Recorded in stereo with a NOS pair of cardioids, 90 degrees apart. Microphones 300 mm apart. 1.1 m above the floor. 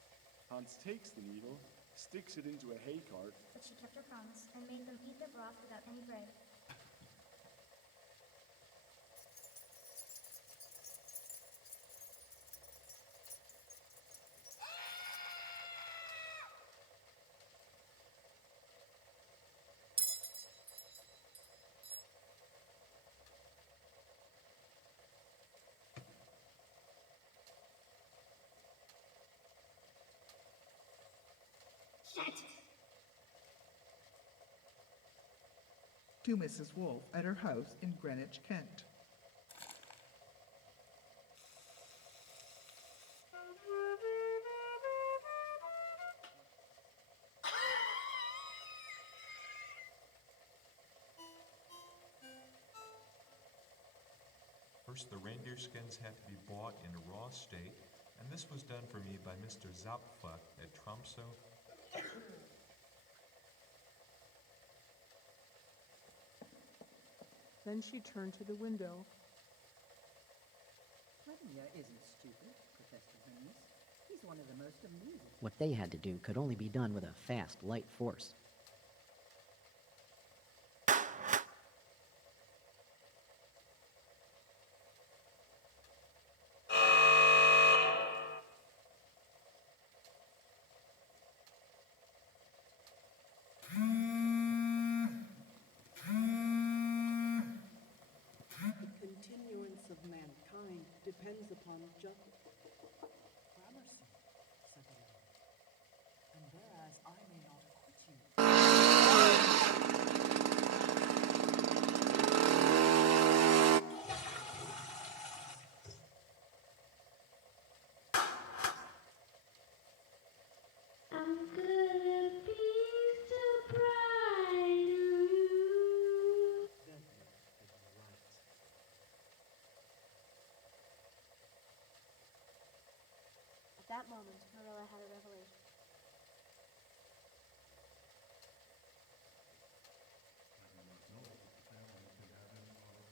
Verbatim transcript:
Hans takes the needle, sticks it into a hay cart. But she kept her promise and made them eat their broth without any bread. Shit! To Missus Wolf at her house in Greenwich, Kent. First, the reindeer skins had to be bought in a raw state, and this was done for me by Mister Zapfa at Tromsø. Then she turned to the window. Vladimir isn't stupid, Professor Venus. He's one of the most amusing. What they had to do could only be done with a fast, light force. Of mankind depends upon justice. Gramercy, said the Lord, and whereas I may not quit you. I'm gonna be so proud of you. That is right. At that moment, Marilla had a revelation.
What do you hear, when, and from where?
0.5 s a man speaking: 70° right, 1.3 m
3.5 s a woman speaking: 45° left, 5.5 m
6.7 s a splash: 65° left, 7 m
9.2 s keys jangling: 50° left, 2 m
14.6 s a scream: 30° left, 9 m
20.0 s a bell: 15° right, 1.0 m
26.0 s a drawer: 55° left, 3 m
32.0 s a shout: 60° left, 3 m
36.2 s a woman speaking: 55° left, 1.1 m
39.5 s crumpling: 20° left, 5 m
41.4 s frying: 65° left, 6.5 m
43.3 s a flute: 60° left, 1.0 m
46.2 s a cough: 40° left, 1.8 m
51.2 s a ringtone: 20° left, 6 m
54.9 s a man speaking: 10° left, 4 m
61.7 s a sneeze: 25° left, 7 m
66.1 s knocking: 40° left, 4 m
67.7 s a woman speaking: 10° left, 0.7 m
71.3 s a man speaking: 55° right, 1.3 m
75.4 s a man speaking: straight ahead, 0.6 m
80.9 s a clap: 25° right, 0.6 m
86.7 s a car horn: 35° left, 3 m
93.6 s a phone buzzing: 65° left, 4 m
98.8 s a woman speaking: 30° left, 2.5 m
102.3 s knocking: 65° left, 3 m
103.6 s a woman speaking: 5° left, 3 m
108.4 s a drill: 60° right, 1.2 m
113.9 s a toilet flushing: 25° left, 4 m
118.1 s a clap: 65° left, 3 m
121.1 s singing: 50° left, 0.6 m
126.8 s a man speaking: 25° left, 4 m
133.8 s a woman speaking: 10° left, 2.5 m
140.6 s a man speaking: 70° left, 7.5 m